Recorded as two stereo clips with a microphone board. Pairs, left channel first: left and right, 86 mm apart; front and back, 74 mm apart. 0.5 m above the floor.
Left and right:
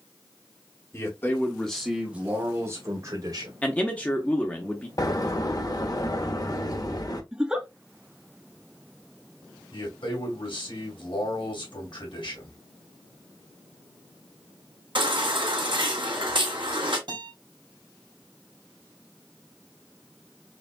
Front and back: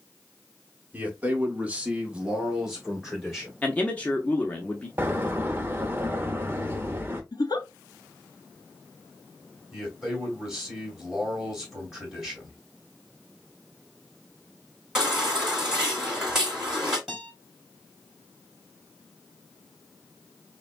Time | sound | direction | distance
0.9 | a man speaking | 120° left | 1.4 m
3.6 | a man speaking | 40° left | 0.8 m
5.0 | a door slam | 125° left | 0.8 m
7.3 | a giggle | 10° right | 0.5 m
9.7 | a man speaking | 95° left | 2.5 m
14.9 | a baby crying | 100° right | 2 m
17.1 | a guitar | 95° right | 2.5 m